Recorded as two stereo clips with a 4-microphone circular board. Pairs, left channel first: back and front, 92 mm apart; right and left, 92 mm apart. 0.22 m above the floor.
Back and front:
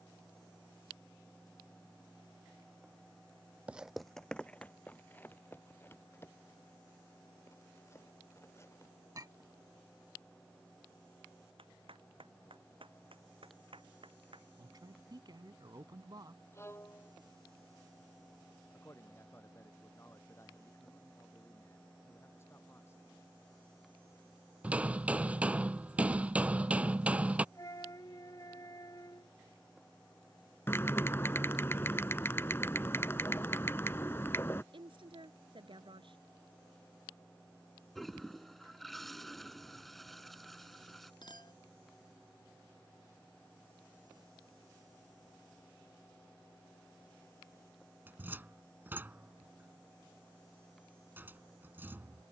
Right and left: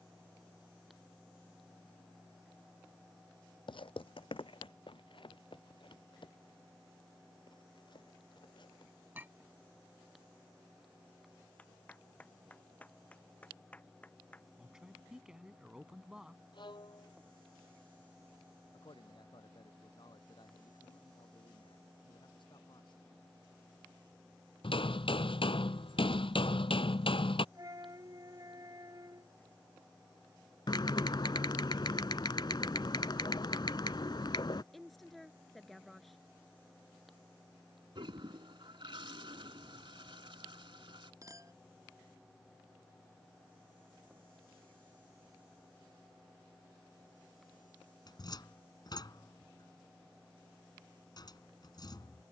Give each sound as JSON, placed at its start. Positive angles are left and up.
{"t": 3.7, "sound": "footsteps", "azimuth_deg": -75}
{"t": 9.2, "sound": "a clink", "azimuth_deg": 30}
{"t": 11.6, "sound": "a clap", "azimuth_deg": -15}
{"t": 14.6, "sound": "a man speaking", "azimuth_deg": 10}
{"t": 16.5, "sound": "a violin", "azimuth_deg": -120}
{"t": 18.7, "sound": "a man speaking", "azimuth_deg": -120}
{"t": 24.6, "sound": "hammering", "azimuth_deg": -75}
{"t": 27.6, "sound": "a flute", "azimuth_deg": 135}
{"t": 30.7, "sound": "typing on a keyboard", "azimuth_deg": -120}
{"t": 34.7, "sound": "a woman speaking", "azimuth_deg": 0}
{"t": 38.0, "sound": "a toilet flushing", "azimuth_deg": 90}
{"t": 41.2, "sound": "a clink", "azimuth_deg": 145}
{"t": 48.1, "sound": "a cupboard door", "azimuth_deg": -65}